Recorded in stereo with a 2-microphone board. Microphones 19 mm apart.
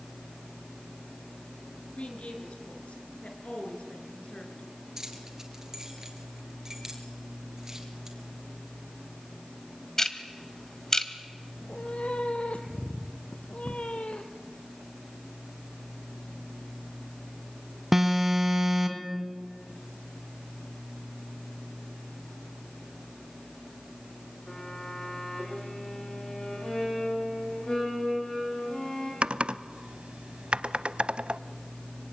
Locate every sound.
1.9 s a woman speaking: 75° left (ahead or behind), 5 m
5.0 s keys jangling: 30° right (ahead or behind), 3.5 m
10.0 s ticking: 15° left (ahead or behind), 1.7 m
11.6 s a cat meowing: 85° left, 2 m
17.9 s an alarm: 10° right (ahead or behind), 2.5 m
24.5 s a violin: 40° left (ahead or behind), 9 m
29.2 s typing on a keyboard: 70° right (ahead or behind), 0.8 m